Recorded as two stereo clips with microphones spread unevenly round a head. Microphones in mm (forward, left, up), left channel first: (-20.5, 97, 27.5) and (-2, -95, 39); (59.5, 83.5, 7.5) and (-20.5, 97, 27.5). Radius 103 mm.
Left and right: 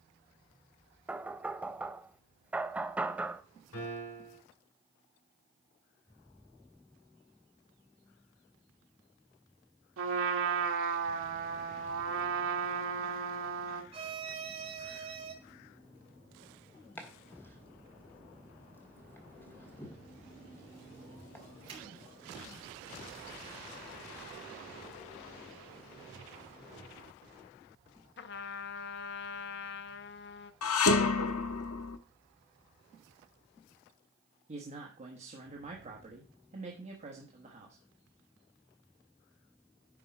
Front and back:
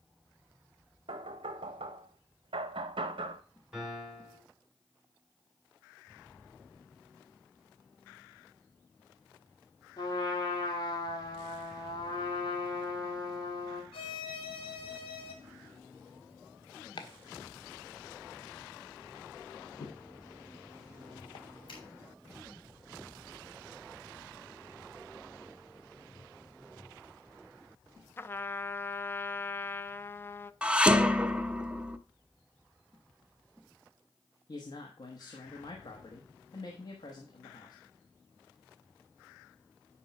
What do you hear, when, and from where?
1.1 s knocking: 170° right, 0.6 m
3.7 s a piano: 90° left, 4 m
10.0 s a trumpet: 65° right, 1.3 m
13.9 s a violin: 25° right, 1.1 m
17.0 s chopping: 15° left, 1.5 m
21.7 s a finger snap: 20° right, 4.5 m
28.2 s a trumpet: 55° left, 0.6 m
30.6 s dishes clattering: 95° left, 0.9 m
34.5 s a man speaking: 30° right, 1.3 m